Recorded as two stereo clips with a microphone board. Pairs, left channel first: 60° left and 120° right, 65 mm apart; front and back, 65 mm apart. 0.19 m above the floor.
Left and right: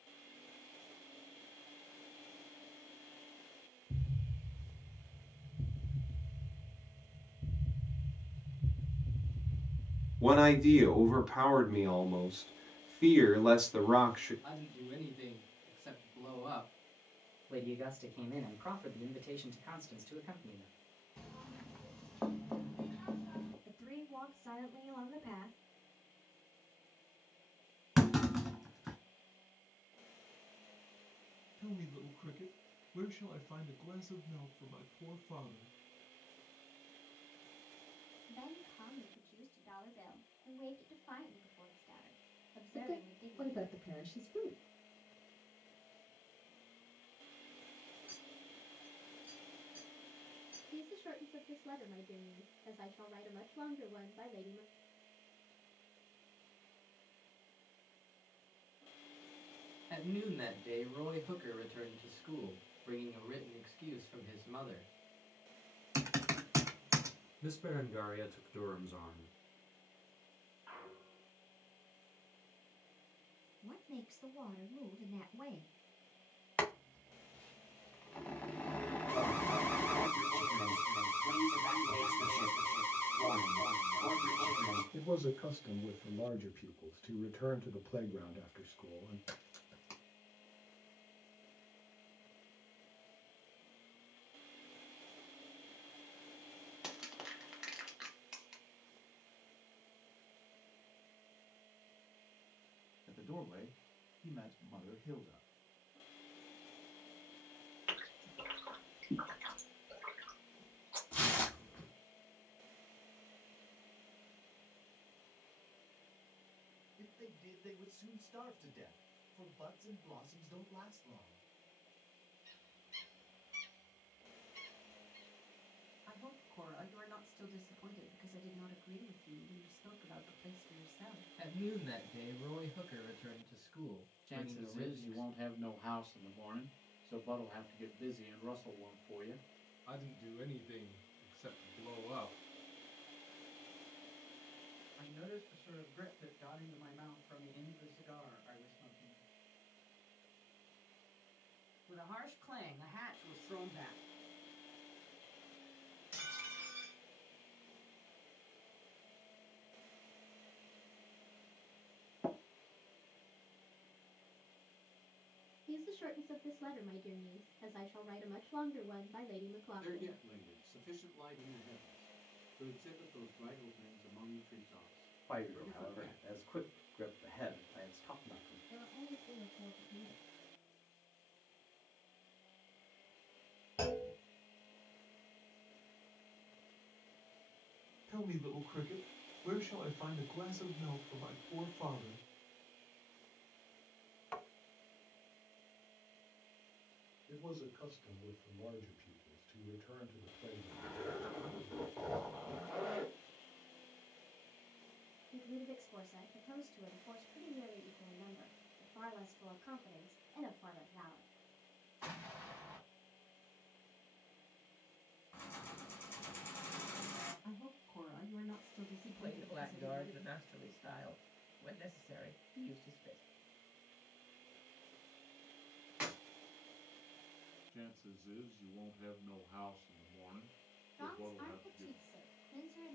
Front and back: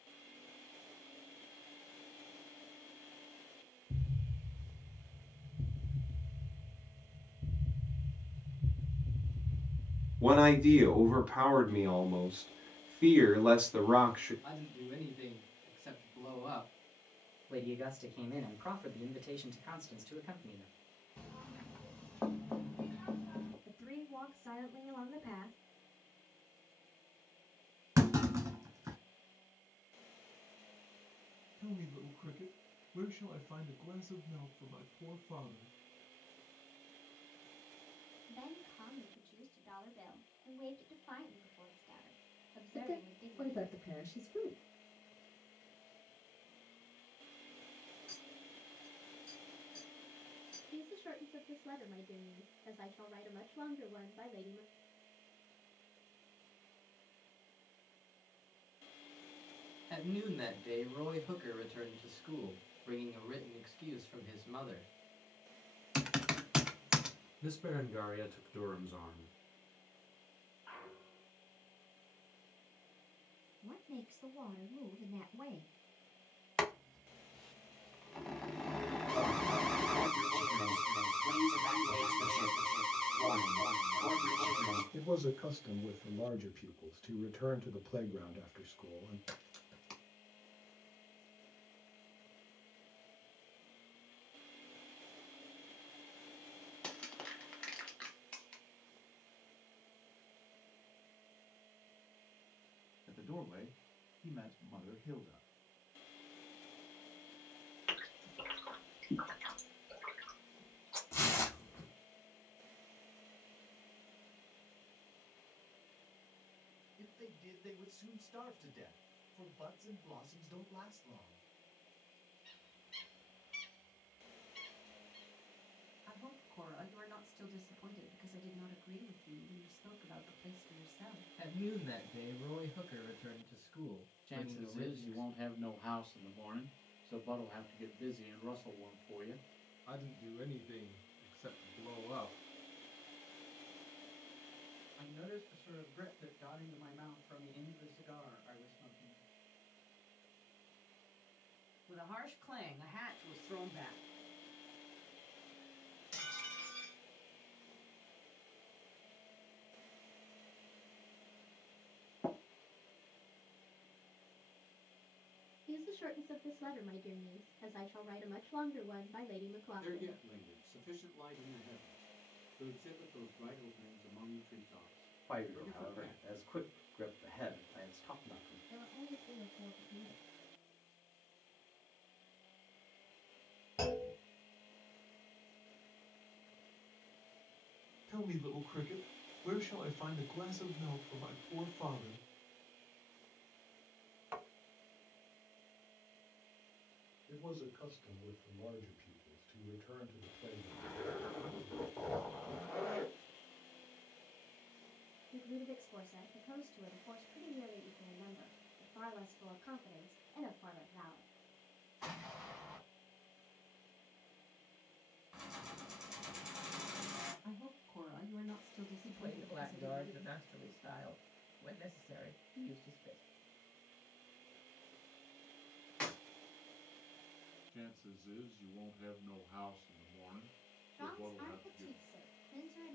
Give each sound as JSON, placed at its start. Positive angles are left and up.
{"t": 3.9, "sound": "an explosion", "azimuth_deg": -175, "distance_m": 0.7}
{"t": 10.2, "sound": "a man speaking", "azimuth_deg": 180, "distance_m": 1.0}
{"t": 14.4, "sound": "a man speaking", "azimuth_deg": -15, "distance_m": 1.5}
{"t": 17.5, "sound": "a man speaking", "azimuth_deg": -115, "distance_m": 1.4}
{"t": 21.2, "sound": "knocking", "azimuth_deg": 5, "distance_m": 0.7}
{"t": 23.6, "sound": "a woman speaking", "azimuth_deg": -10, "distance_m": 1.7}
{"t": 28.0, "sound": "a clunk", "azimuth_deg": 150, "distance_m": 1.3}
{"t": 31.6, "sound": "a man speaking", "azimuth_deg": 155, "distance_m": 1.9}
{"t": 38.3, "sound": "a woman speaking", "azimuth_deg": 45, "distance_m": 1.1}
{"t": 42.7, "sound": "a woman speaking", "azimuth_deg": -10, "distance_m": 1.5}
{"t": 48.1, "sound": "a clink", "azimuth_deg": -70, "distance_m": 1.3}
{"t": 50.7, "sound": "a woman speaking", "azimuth_deg": -45, "distance_m": 1.3}
{"t": 59.9, "sound": "a man speaking", "azimuth_deg": -105, "distance_m": 1.1}
{"t": 66.0, "sound": "typing on a keyboard", "azimuth_deg": -105, "distance_m": 0.5}
{"t": 67.4, "sound": "a man speaking", "azimuth_deg": 55, "distance_m": 1.6}
{"t": 70.7, "sound": "a clunk", "azimuth_deg": -85, "distance_m": 2.0}
{"t": 73.6, "sound": "a woman speaking", "azimuth_deg": 165, "distance_m": 1.7}
{"t": 76.6, "sound": "boiling", "azimuth_deg": 65, "distance_m": 0.5}
{"t": 79.1, "sound": "an alarm", "azimuth_deg": 60, "distance_m": 0.8}
{"t": 84.9, "sound": "a man speaking", "azimuth_deg": 75, "distance_m": 1.2}
{"t": 89.3, "sound": "a crack", "azimuth_deg": 80, "distance_m": 1.1}
{"t": 96.8, "sound": "crushing", "azimuth_deg": -50, "distance_m": 0.8}
{"t": 103.1, "sound": "a man speaking", "azimuth_deg": -25, "distance_m": 1.0}
{"t": 107.9, "sound": "a gasp", "azimuth_deg": -75, "distance_m": 1.3}
{"t": 111.1, "sound": "tearing paper", "azimuth_deg": 5, "distance_m": 1.0}
{"t": 117.0, "sound": "a man speaking", "azimuth_deg": -95, "distance_m": 1.4}
{"t": 122.5, "sound": "a bird", "azimuth_deg": -85, "distance_m": 1.2}
{"t": 126.1, "sound": "a woman speaking", "azimuth_deg": -115, "distance_m": 1.1}
{"t": 131.4, "sound": "a man speaking", "azimuth_deg": -35, "distance_m": 2.0}
{"t": 134.3, "sound": "a man speaking", "azimuth_deg": -10, "distance_m": 1.0}
{"t": 139.9, "sound": "a man speaking", "azimuth_deg": -30, "distance_m": 2.0}
{"t": 145.0, "sound": "a man speaking", "azimuth_deg": 10, "distance_m": 1.7}
{"t": 151.9, "sound": "a woman speaking", "azimuth_deg": -105, "distance_m": 1.9}
{"t": 156.1, "sound": "dishes clattering", "azimuth_deg": -70, "distance_m": 1.3}
{"t": 162.2, "sound": "tapping", "azimuth_deg": -45, "distance_m": 0.9}
{"t": 165.7, "sound": "a woman speaking", "azimuth_deg": -30, "distance_m": 1.2}
{"t": 169.8, "sound": "a man speaking", "azimuth_deg": -10, "distance_m": 1.5}
{"t": 175.3, "sound": "a man speaking", "azimuth_deg": 30, "distance_m": 1.1}
{"t": 178.7, "sound": "a woman speaking", "azimuth_deg": 100, "distance_m": 1.2}
{"t": 183.8, "sound": "a clunk", "azimuth_deg": 20, "distance_m": 1.0}
{"t": 188.1, "sound": "a man speaking", "azimuth_deg": -80, "distance_m": 1.7}
{"t": 194.3, "sound": "tapping", "azimuth_deg": 130, "distance_m": 0.5}
{"t": 197.3, "sound": "a man speaking", "azimuth_deg": -40, "distance_m": 1.9}
{"t": 200.7, "sound": "a zipper", "azimuth_deg": -35, "distance_m": 1.7}
{"t": 205.3, "sound": "a woman speaking", "azimuth_deg": -20, "distance_m": 1.2}
{"t": 212.0, "sound": "an explosion", "azimuth_deg": -95, "distance_m": 1.7}
{"t": 215.3, "sound": "keys jangling", "azimuth_deg": 105, "distance_m": 0.9}
{"t": 217.4, "sound": "a woman speaking", "azimuth_deg": 95, "distance_m": 1.3}
{"t": 219.0, "sound": "a woman speaking", "azimuth_deg": -40, "distance_m": 2.0}
{"t": 226.0, "sound": "a clap", "azimuth_deg": -60, "distance_m": 1.5}
{"t": 227.7, "sound": "a man speaking", "azimuth_deg": -95, "distance_m": 2.0}
{"t": 231.0, "sound": "a woman speaking", "azimuth_deg": 25, "distance_m": 1.0}